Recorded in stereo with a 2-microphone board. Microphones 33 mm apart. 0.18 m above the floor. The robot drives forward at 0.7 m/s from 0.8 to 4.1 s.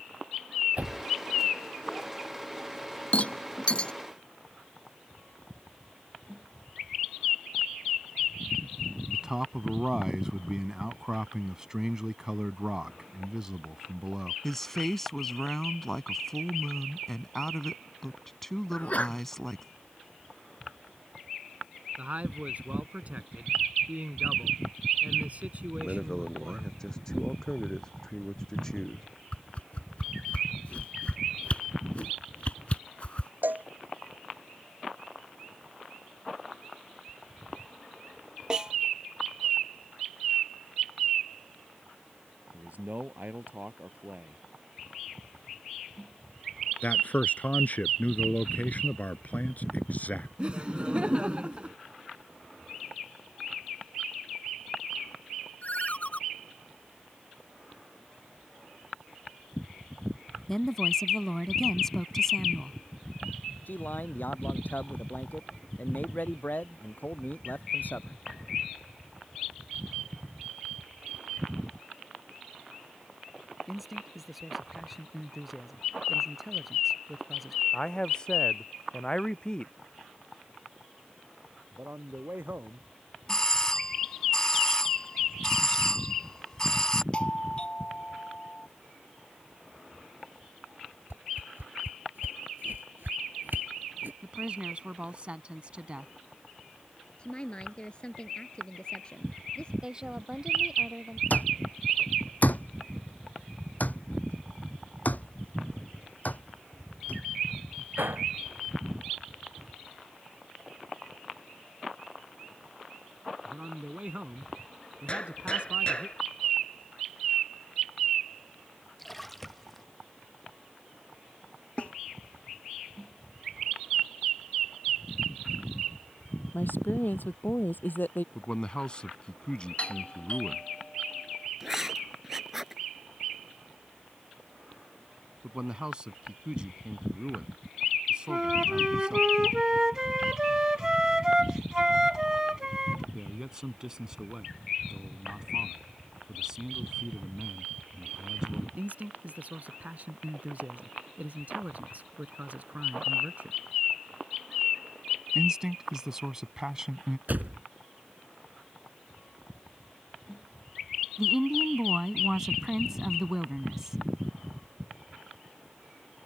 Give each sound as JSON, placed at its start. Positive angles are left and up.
{"t": 0.8, "sound": "a door slam", "side_deg": -45}
{"t": 3.1, "sound": "a rattle", "side_deg": 40}
{"t": 9.1, "sound": "a man speaking", "side_deg": -15}
{"t": 14.4, "sound": "a woman speaking", "side_deg": 10}
{"t": 18.7, "sound": "a sneeze", "side_deg": 45}
{"t": 22.0, "sound": "a man speaking", "side_deg": -45}
{"t": 25.8, "sound": "a man speaking", "side_deg": 15}
{"t": 29.3, "sound": "a whoosh", "side_deg": 40}
{"t": 33.4, "sound": "a cowbell", "side_deg": -60}
{"t": 38.5, "sound": "a snare drum", "side_deg": -25}
{"t": 42.5, "sound": "a man speaking", "side_deg": -50}
{"t": 46.8, "sound": "a man speaking", "side_deg": 50}
{"t": 50.4, "sound": "laughter", "side_deg": -30}
{"t": 55.6, "sound": "a ringtone", "side_deg": 50}
{"t": 60.5, "sound": "a woman speaking", "side_deg": 10}
{"t": 63.7, "sound": "a man speaking", "side_deg": 55}
{"t": 73.7, "sound": "a man speaking", "side_deg": -5}
{"t": 77.7, "sound": "a man speaking", "side_deg": 25}
{"t": 81.7, "sound": "a man speaking", "side_deg": -75}
{"t": 83.3, "sound": "a doorbell", "side_deg": 20}
{"t": 87.1, "sound": "a doorbell", "side_deg": 30}
{"t": 91.1, "sound": "a whoosh", "side_deg": -70}
{"t": 94.2, "sound": "a woman speaking", "side_deg": -35}
{"t": 97.2, "sound": "a woman speaking", "side_deg": 30}
{"t": 99.8, "sound": "a woman speaking", "side_deg": -20}
{"t": 101.3, "sound": "an alarm clock", "side_deg": 50}
{"t": 108.0, "sound": "a gunshot", "side_deg": -70}
{"t": 113.5, "sound": "a man speaking", "side_deg": -40}
{"t": 115.1, "sound": "a gunshot", "side_deg": 35}
{"t": 119.0, "sound": "a splash", "side_deg": 5}
{"t": 121.8, "sound": "a snare drum", "side_deg": 35}
{"t": 126.5, "sound": "a woman speaking", "side_deg": 60}
{"t": 128.3, "sound": "a man speaking", "side_deg": 30}
{"t": 129.8, "sound": "a doorbell", "side_deg": 40}
{"t": 131.6, "sound": "writing", "side_deg": -10}
{"t": 135.4, "sound": "a man speaking", "side_deg": -25}
{"t": 138.3, "sound": "a flute", "side_deg": -20}
{"t": 143.1, "sound": "a man speaking", "side_deg": -20}
{"t": 148.8, "sound": "a man speaking", "side_deg": -50}
{"t": 155.3, "sound": "a man speaking", "side_deg": -15}
{"t": 157.3, "sound": "a door slam", "side_deg": -55}
{"t": 161.2, "sound": "a woman speaking", "side_deg": -15}